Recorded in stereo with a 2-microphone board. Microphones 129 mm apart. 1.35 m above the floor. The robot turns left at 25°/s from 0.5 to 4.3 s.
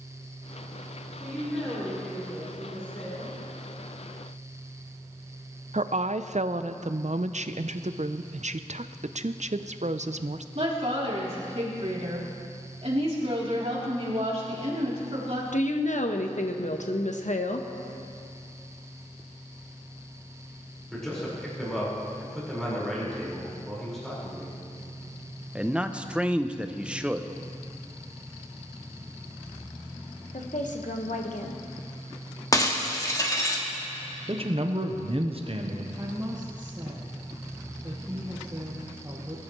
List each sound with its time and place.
1.2 s a woman speaking: 165° right, 4 m; by 3.4 s 145° left, 4 m
5.7 s a woman speaking: 65° right (ahead or behind), 0.5 m
10.6 s a woman speaking: 55° right (ahead or behind), 3 m
15.5 s a woman speaking: 75° left (ahead or behind), 1.0 m
20.9 s a man speaking: centre (ahead or behind), 5 m
25.6 s a man speaking: 10° right (ahead or behind), 0.6 m
30.3 s a woman speaking: 80° left, 1.3 m
32.5 s breaking glass: 25° left (ahead or behind), 1.4 m
34.3 s a man speaking: 50° right (ahead or behind), 0.8 m
36.0 s a woman speaking: 30° right (ahead or behind), 1.5 m